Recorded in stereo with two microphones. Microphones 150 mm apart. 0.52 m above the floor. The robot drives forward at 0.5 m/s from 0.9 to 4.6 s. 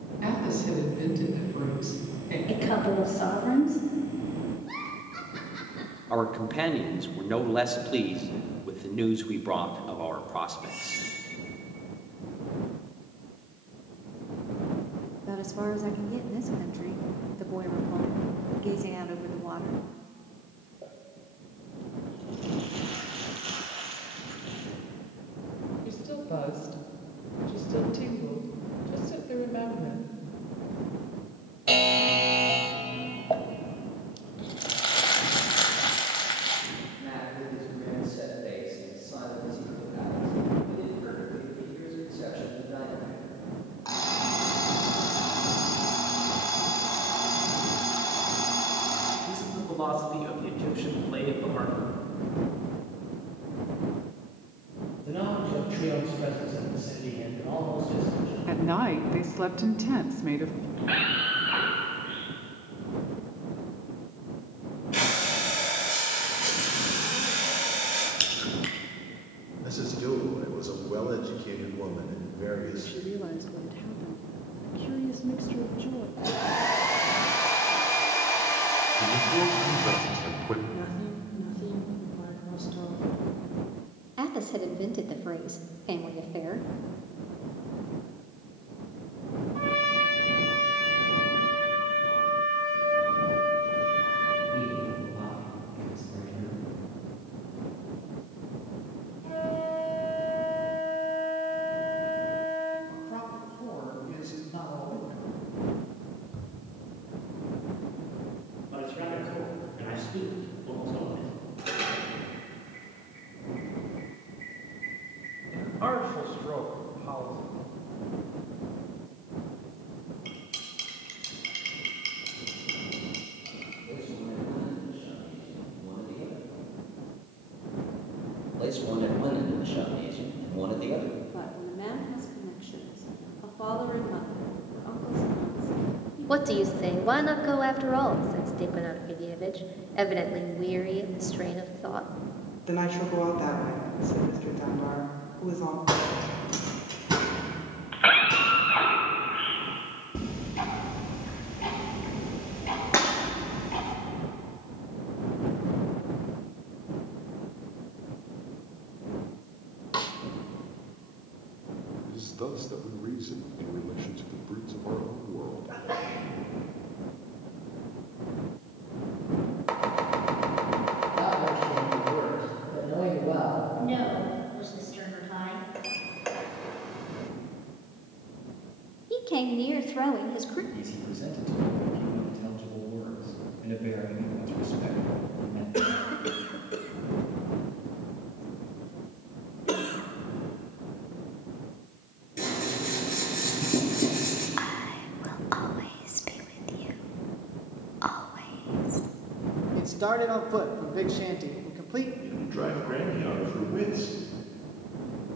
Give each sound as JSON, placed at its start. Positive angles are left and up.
{"t": 0.2, "sound": "a woman speaking", "side_deg": -75, "distance_m": 4.5}
{"t": 2.5, "sound": "a woman speaking", "side_deg": 50, "distance_m": 4.0}
{"t": 4.7, "sound": "a giggle", "side_deg": 0, "distance_m": 3.5}
{"t": 6.1, "sound": "a man speaking", "side_deg": -5, "distance_m": 1.0}
{"t": 10.6, "sound": "a squeak", "side_deg": 55, "distance_m": 3.0}
{"t": 15.3, "sound": "a woman speaking", "side_deg": -20, "distance_m": 0.7}
{"t": 20.8, "sound": "crumpling", "side_deg": -40, "distance_m": 2.5}
{"t": 25.9, "sound": "a woman speaking", "side_deg": 70, "distance_m": 1.6}
{"t": 31.7, "sound": "a buzzer", "side_deg": -80, "distance_m": 1.0}
{"t": 33.3, "sound": "crumpling", "side_deg": 35, "distance_m": 0.8}
{"t": 37.0, "sound": "a man speaking", "side_deg": -35, "distance_m": 5.0}
{"t": 43.9, "sound": "an alarm clock", "side_deg": 25, "distance_m": 2.0}
{"t": 49.3, "sound": "a man speaking", "side_deg": 5, "distance_m": 3.0}
{"t": 55.0, "sound": "a man speaking", "side_deg": -45, "distance_m": 3.0}
{"t": 58.5, "sound": "a woman speaking", "side_deg": -15, "distance_m": 0.7}
{"t": 60.8, "sound": "a scream", "side_deg": -15, "distance_m": 3.5}
{"t": 64.9, "sound": "breathing", "side_deg": 55, "distance_m": 2.0}
{"t": 68.2, "sound": "a crack", "side_deg": 5, "distance_m": 2.0}
{"t": 69.6, "sound": "a man speaking", "side_deg": -25, "distance_m": 1.4}
{"t": 72.7, "sound": "a woman speaking", "side_deg": 15, "distance_m": 0.6}
{"t": 76.2, "sound": "a hair dryer", "side_deg": 20, "distance_m": 1.7}
{"t": 79.0, "sound": "a man speaking", "side_deg": -15, "distance_m": 1.3}
{"t": 80.7, "sound": "a woman speaking", "side_deg": 35, "distance_m": 0.9}
{"t": 84.2, "sound": "a woman speaking", "side_deg": -30, "distance_m": 0.8}
{"t": 89.5, "sound": "a trumpet", "side_deg": -50, "distance_m": 3.5}
{"t": 94.5, "sound": "a man speaking", "side_deg": -50, "distance_m": 6.0}
{"t": 99.2, "sound": "a flute", "side_deg": 55, "distance_m": 2.5}
{"t": 102.9, "sound": "a man speaking", "side_deg": 60, "distance_m": 3.0}
{"t": 106.3, "sound": "ticking", "side_deg": 0, "distance_m": 4.0}
{"t": 108.7, "sound": "a man speaking", "side_deg": -60, "distance_m": 6.0}
{"t": 111.6, "sound": "an alarm", "side_deg": -40, "distance_m": 5.5}
{"t": 115.5, "sound": "a man speaking", "side_deg": -15, "distance_m": 2.5}
{"t": 120.2, "sound": "cutlery clinking", "side_deg": -75, "distance_m": 2.5}
{"t": 123.8, "sound": "a man speaking", "side_deg": -50, "distance_m": 5.5}
{"t": 128.6, "sound": "a man speaking", "side_deg": -50, "distance_m": 1.9}
{"t": 131.3, "sound": "a woman speaking", "side_deg": 35, "distance_m": 0.9}
{"t": 136.3, "sound": "a woman speaking", "side_deg": 0, "distance_m": 0.9}
{"t": 142.6, "sound": "a woman speaking", "side_deg": 50, "distance_m": 1.9}
{"t": 145.9, "sound": "a door slam", "side_deg": -30, "distance_m": 2.5}
{"t": 147.9, "sound": "a scream", "side_deg": 10, "distance_m": 2.5}
{"t": 150.2, "sound": "ticking", "side_deg": 60, "distance_m": 5.0}
{"t": 152.9, "sound": "breaking glass", "side_deg": 15, "distance_m": 4.0}
{"t": 159.9, "sound": "a snare drum", "side_deg": 30, "distance_m": 0.6}
{"t": 162.1, "sound": "a man speaking", "side_deg": -35, "distance_m": 1.0}
{"t": 165.7, "sound": "a sneeze", "side_deg": -20, "distance_m": 1.6}
{"t": 169.7, "sound": "chopping", "side_deg": -5, "distance_m": 1.5}
{"t": 171.2, "sound": "a man speaking", "side_deg": -75, "distance_m": 5.0}
{"t": 173.8, "sound": "a woman speaking", "side_deg": -45, "distance_m": 6.0}
{"t": 175.8, "sound": "a sliding door", "side_deg": 0, "distance_m": 1.2}
{"t": 179.1, "sound": "a woman speaking", "side_deg": 30, "distance_m": 0.9}
{"t": 180.7, "sound": "a man speaking", "side_deg": -70, "distance_m": 3.0}
{"t": 185.7, "sound": "a cough", "side_deg": 50, "distance_m": 1.2}
{"t": 192.4, "sound": "scissors", "side_deg": 65, "distance_m": 2.5}
{"t": 194.6, "sound": "whispering", "side_deg": 15, "distance_m": 0.6}
{"t": 199.8, "sound": "a man speaking", "side_deg": -25, "distance_m": 1.0}
{"t": 202.2, "sound": "a man speaking", "side_deg": -15, "distance_m": 6.0}